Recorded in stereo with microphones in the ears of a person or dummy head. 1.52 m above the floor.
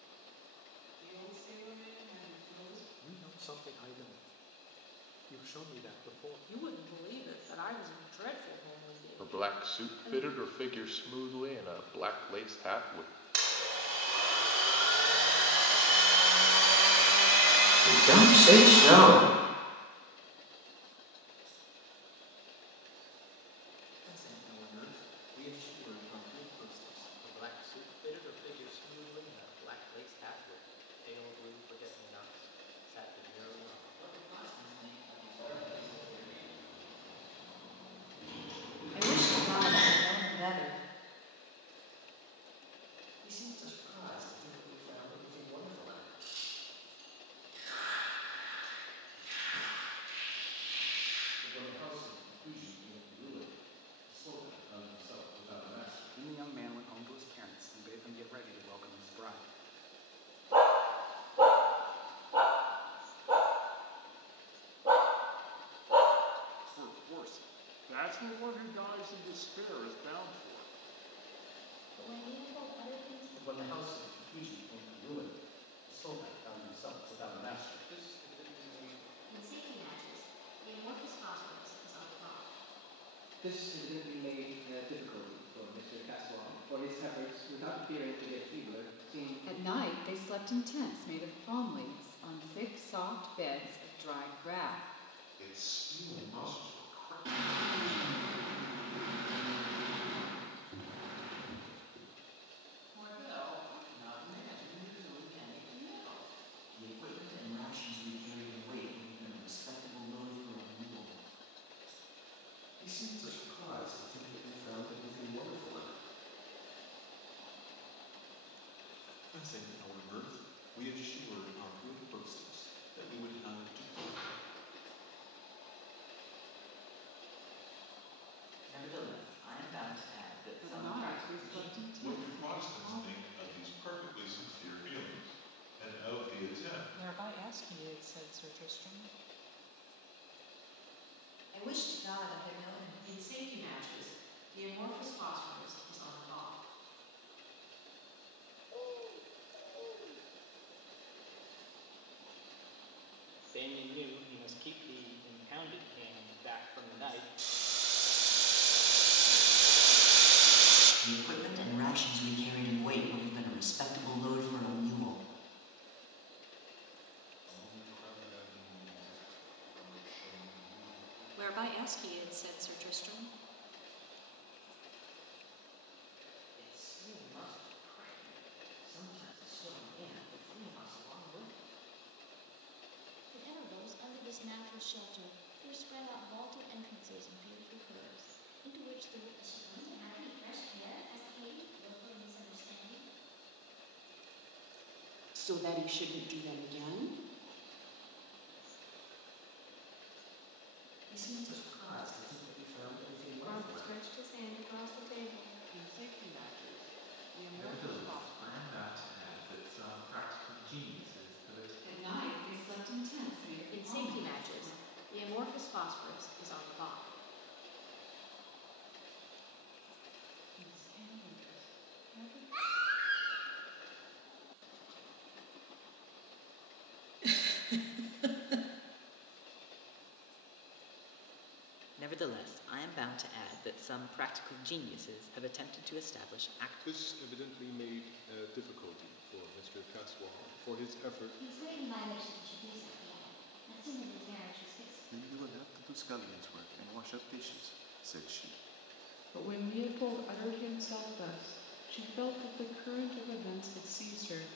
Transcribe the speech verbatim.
The old sailorman had refilled. You know something I don't. You've shown me that before. You wouldn't believe it, but I was in a dreadful homely day. Her black suit fitted her figure smoothly in a black laced hat with... You don't say so. That's Aunt Eleanor's. We have she were on good posters. Her black suit fitted her figure smoothly in a black laced hat with pale blue forget-me-nots. Sat demurely on a... What the costumes make on these birthdays at their age. I wish to God I had known him better. He seemed so surprised to hear that we found anything wonderful in it. But when the process of conclusion came to ruin, he spoke of it none himself without a master. Then the young man went home to his parents and bade them get ready to welcome his bride. For course, that's what one who dies in despair is bound for. But when Leopold uttered these... But when the house of confusion came to ruin, the Sultan found himself without a master. This is the thing we made. In safety matches, the amorphous phosphorus is on top. This is going to be made a difficulty for Mister Caswell, for his efforts, without appearing to get feebler, seem... At night, they slept in tents made of palm leaves on thick, soft beds of dried grass. Its steel muscles were cracked. Mordell, I cannot imagine you doing anything else. The equipment and rations we carried away put even a respectable load for a mule. He seemed so surprised to think that we found anything wonderful in it. As in our mirth, we assured our good hostess that we would have to go. Nevertheless, I am bound to add that some Protestants what do Protestants think of these perfectly sincere feelings, and of the attempt? Whereby ask me, said Sir Tristram. I wish to God I had known him. In safety matches, the amorphous phosphorus is on top. Damien knew he must keep the impounded can back from the knife. The equipment and rations we carried in weight would have been a respectable load for a mule. Whereby ask ye, said Sir Tristram. Its steel muscles were cracking. Sometimes the swelling in and freeing us along with it. At intervals, under this natural shelter, there spread out vaulted entrances and beautiful curves, into which the... Is she going to have any fresh air? asked Katie, willful misunderstanding. So that he shouldn't do that again? He seemed so surprised to think that we found anything wonderful. Arthur stretched his hand across the table. In safety matches, the amorphous phosphorus. I am bound to add that some practical geniuses could... At night, they slept in tents made of... In safety matches, the amorphous phosphorus is on top. These candles never... Nevertheless, I am bound to add that some practical geniuses have attempted to establish act... This evidently made a difficulty for Mister Caswell, for his effort... He was very in violation that you should do so, Peter, as soon as his marriage was fixed. Then you will have to do scullion's work and wash up dishes, said she. But when Leopold uttered himself thus, she felt that the current of events had seized her,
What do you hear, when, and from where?
1.0 s a woman speaking: 55° right (ahead or behind), 3 m
3.0 s a man speaking: 15° left (ahead or behind), 0.8 m
6.5 s a woman speaking: 65° left (ahead or behind), 0.9 m
9.2 s a man speaking: 5° right (ahead or behind), 0.5 m
13.3 s a blender: 65° right (ahead or behind), 2.5 m
17.9 s a man speaking: 20° right (ahead or behind), 1.4 m
24.1 s a man speaking: 60° left (ahead or behind), 1.5 m
27.2 s a man speaking: 90° left, 1.2 m
34.0 s a man speaking: 45° right (ahead or behind), 2.0 m
35.4 s a sliding door: 30° left (ahead or behind), 2.0 m
39.0 s a woman speaking: 10° right (ahead or behind), 2 m
43.2 s a man speaking: 40° right (ahead or behind), 2.5 m
46.2 s a crack: 70° right (ahead or behind), 3.5 m
51.4 s a man speaking: 35° right (ahead or behind), 3 m
56.2 s a man speaking: 10° right (ahead or behind), 0.8 m
60.5 s a dog barking: 20° right (ahead or behind), 1.2 m
66.8 s a man speaking: 55° right (ahead or behind), 0.6 m
72.0 s a woman speaking: 30° left (ahead or behind), 1.5 m
73.3 s a man speaking: 30° left (ahead or behind), 2.5 m
77.9 s a man speaking: centre (ahead or behind), 1.8 m
79.3 s a woman speaking: 85° right, 3 m
83.4 s a man speaking: 45° right (ahead or behind), 1.1 m
89.5 s a woman speaking: 45° left (ahead or behind), 0.6 m
95.4 s a man speaking: 65° left (ahead or behind), 3 m
97.2 s a drill: 35° right (ahead or behind), 1.7 m
102.9 s a woman speaking: 40° right (ahead or behind), 2.5 m
106.7 s a man speaking: 20° right (ahead or behind), 4 m
112.8 s a man speaking: 75° left (ahead or behind), 2.5 m
119.3 s a man speaking: 40° left (ahead or behind), 1.4 m
123.9 s a whoosh: centre (ahead or behind), 4 m
128.7 s a man speaking: 5° right (ahead or behind), 3 m
130.6 s a woman speaking: 70° right (ahead or behind), 0.6 m
132.0 s a man speaking: 70° left (ahead or behind), 3.5 m
137.0 s a woman speaking: 15° right (ahead or behind), 0.7 m
141.5 s a woman speaking: 75° left (ahead or behind), 3 m
143.1 s a woman speaking: 75° right (ahead or behind), 4 m
148.7 s a bird: 25° left (ahead or behind), 0.7 m
153.5 s a man speaking: 35° right (ahead or behind), 0.6 m
157.4 s boiling: 60° right (ahead or behind), 0.8 m
161.0 s a man speaking: 80° left, 1.9 m
167.5 s a man speaking: 15° left (ahead or behind), 3 m
171.4 s a woman speaking: 75° right (ahead or behind), 0.7 m
176.6 s a man speaking: 5° right (ahead or behind), 1.5 m
183.3 s a woman speaking: 55° right (ahead or behind), 1.0 m
189.4 s a woman speaking: 75° right (ahead or behind), 4 m
195.3 s a woman speaking: 75° right (ahead or behind), 1.0 m
201.1 s a man speaking: 80° right, 3 m
203.4 s a woman speaking: 55° left (ahead or behind), 1.3 m
205.7 s a woman speaking: 25° right (ahead or behind), 0.6 m
207.6 s a man speaking: 85° right, 3.5 m
211.8 s a woman speaking: 35° right (ahead or behind), 3 m
213.7 s a woman speaking: 55° left (ahead or behind), 0.8 m
220.6 s a woman speaking: 10° right (ahead or behind), 2.0 m
222.5 s a baby crying: 10° right (ahead or behind), 0.6 m
227.2 s a giggle: 55° right (ahead or behind), 0.6 m
232.0 s a man speaking: 45° left (ahead or behind), 0.6 m
236.8 s a man speaking: 65° left (ahead or behind), 0.7 m
241.4 s a woman speaking: 15° left (ahead or behind), 2.5 m
245.1 s a man speaking: 65° right (ahead or behind), 0.5 m
249.3 s a woman speaking: 45° left (ahead or behind), 0.9 m